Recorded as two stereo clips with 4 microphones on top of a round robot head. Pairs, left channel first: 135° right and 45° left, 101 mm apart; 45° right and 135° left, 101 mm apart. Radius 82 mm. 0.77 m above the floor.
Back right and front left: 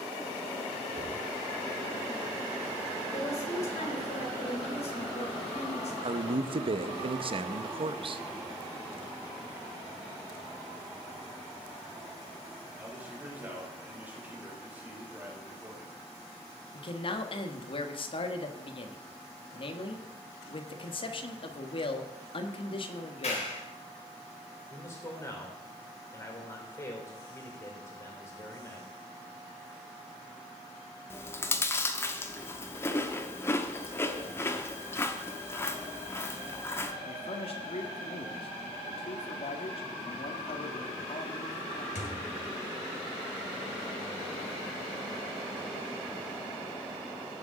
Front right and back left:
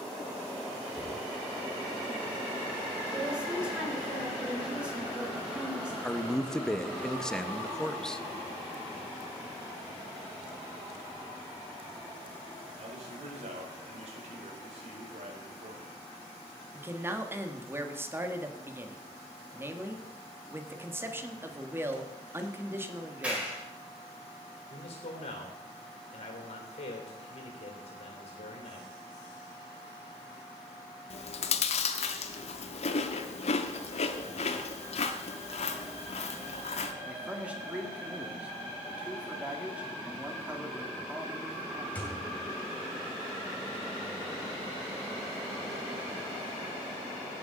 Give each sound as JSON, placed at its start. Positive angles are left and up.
{"t": 0.9, "sound": "a cupboard door", "azimuth_deg": 30, "distance_m": 4.0}
{"t": 3.1, "sound": "a woman speaking", "azimuth_deg": -145, "distance_m": 3.5}
{"t": 6.0, "sound": "a man speaking", "azimuth_deg": 35, "distance_m": 0.7}
{"t": 12.8, "sound": "a man speaking", "azimuth_deg": 120, "distance_m": 3.5}
{"t": 16.7, "sound": "a man speaking", "azimuth_deg": -160, "distance_m": 1.3}
{"t": 23.2, "sound": "a clap", "azimuth_deg": -150, "distance_m": 4.0}
{"t": 24.7, "sound": "a man speaking", "azimuth_deg": -70, "distance_m": 3.5}
{"t": 31.1, "sound": "chewing", "azimuth_deg": -65, "distance_m": 1.0}
{"t": 37.0, "sound": "a man speaking", "azimuth_deg": -150, "distance_m": 2.0}
{"t": 42.0, "sound": "a thud", "azimuth_deg": -125, "distance_m": 2.5}